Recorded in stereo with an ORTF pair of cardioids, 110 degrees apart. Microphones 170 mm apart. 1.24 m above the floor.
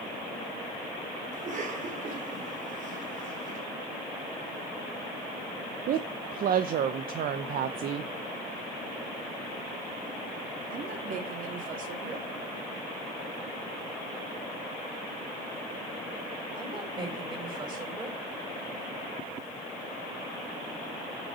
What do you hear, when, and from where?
1.3 s a cough: 50° right, 3.5 m
5.9 s a woman speaking: 60° right, 0.8 m
10.7 s a woman speaking: 55° right, 3 m
16.6 s a woman speaking: 30° right, 6 m